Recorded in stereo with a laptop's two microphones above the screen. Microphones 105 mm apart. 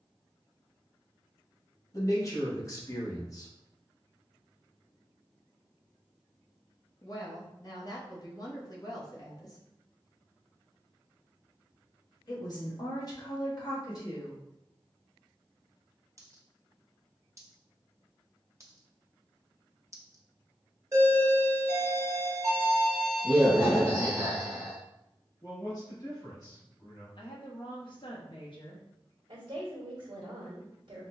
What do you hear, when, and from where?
1.9 s a man speaking: 35° left (ahead or behind), 0.9 m
7.0 s a woman speaking: 40° left (ahead or behind), 0.8 m
12.3 s a woman speaking: 40° left (ahead or behind), 1.2 m
16.2 s a dropped coin: 30° right (ahead or behind), 0.7 m
20.9 s a doorbell: 30° right (ahead or behind), 1.4 m
25.4 s a man speaking: 40° left (ahead or behind), 1.5 m
27.2 s a woman speaking: 55° left (ahead or behind), 0.9 m
29.3 s a woman speaking: 60° right (ahead or behind), 1.2 m